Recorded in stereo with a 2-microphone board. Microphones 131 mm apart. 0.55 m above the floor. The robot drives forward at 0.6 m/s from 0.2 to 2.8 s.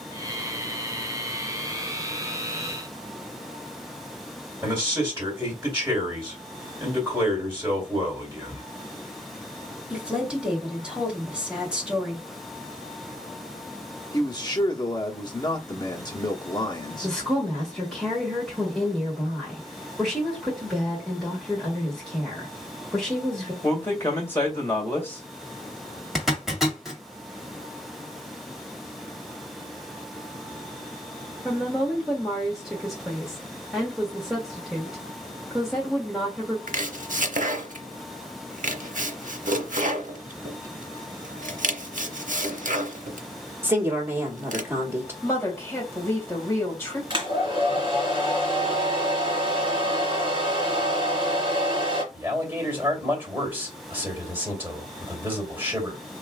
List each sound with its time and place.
4.6 s a man speaking: 20° right (ahead or behind), 2.5 m
9.9 s a woman speaking: 10° right (ahead or behind), 2 m
14.1 s a man speaking: 30° left (ahead or behind), 0.9 m
17.0 s a woman speaking: 5° left (ahead or behind), 1.8 m
23.6 s a man speaking: 15° left (ahead or behind), 1.8 m
26.1 s a zipper: centre (ahead or behind), 2 m
31.4 s a woman speaking: 5° right (ahead or behind), 1.3 m
36.7 s chopping: 80° right, 0.7 m
43.6 s a woman speaking: 15° right (ahead or behind), 1.6 m
45.2 s a woman speaking: 20° left (ahead or behind), 1.9 m
47.1 s a hair dryer: 35° right (ahead or behind), 1.6 m
52.1 s a man speaking: 15° right (ahead or behind), 2.5 m